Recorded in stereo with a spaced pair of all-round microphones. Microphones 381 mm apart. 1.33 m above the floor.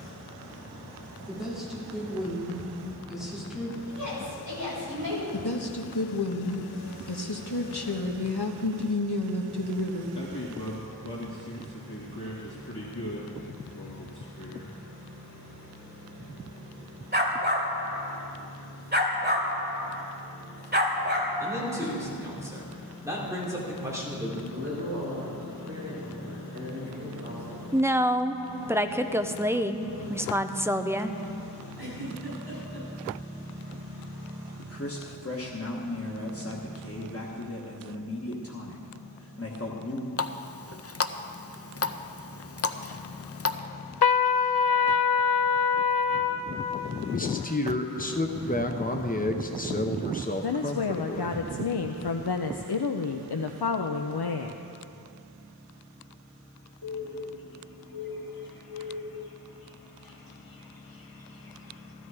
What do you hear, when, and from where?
1.3 s a woman speaking: centre (ahead or behind), 3 m
3.9 s a woman speaking: 50° right (ahead or behind), 5.5 m
5.3 s a woman speaking: 80° left, 1.4 m
10.2 s a man speaking: 80° left, 2 m
17.1 s a dog barking: 25° right (ahead or behind), 1.8 m
21.4 s a man speaking: 10° right (ahead or behind), 3.5 m
24.5 s a man speaking: 35° right (ahead or behind), 4 m
27.7 s a woman speaking: 5° right (ahead or behind), 0.6 m
31.8 s a giggle: 75° right (ahead or behind), 5.5 m
34.6 s a man speaking: 35° left (ahead or behind), 1.2 m
40.2 s a running tap: 40° left (ahead or behind), 0.5 m
44.0 s a trumpet: 75° left (ahead or behind), 0.6 m
47.1 s a man speaking: 20° left (ahead or behind), 0.7 m
50.4 s a woman speaking: 80° left, 0.6 m
56.8 s a bird: 65° left (ahead or behind), 1.4 m